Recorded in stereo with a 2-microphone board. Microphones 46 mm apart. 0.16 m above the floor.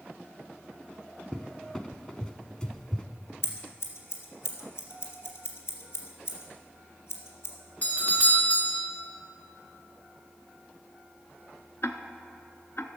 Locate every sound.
1.3 s a cupboard door: 15° left (ahead or behind), 0.7 m
3.4 s scissors: 60° left (ahead or behind), 2 m
7.8 s a doorbell: 35° left (ahead or behind), 2.5 m
11.8 s ticking: 60° left (ahead or behind), 0.7 m